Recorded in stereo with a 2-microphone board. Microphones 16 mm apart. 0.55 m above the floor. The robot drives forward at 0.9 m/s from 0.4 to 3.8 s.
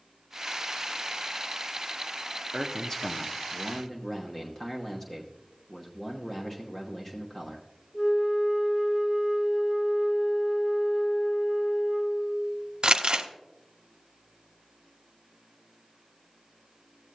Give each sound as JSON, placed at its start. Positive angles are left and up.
{"t": 2.5, "sound": "a man speaking", "side_deg": 20, "distance_m": 0.7}
{"t": 7.9, "sound": "a flute", "side_deg": 80, "distance_m": 5.0}
{"t": 12.8, "sound": "crumpling", "side_deg": -70, "distance_m": 0.8}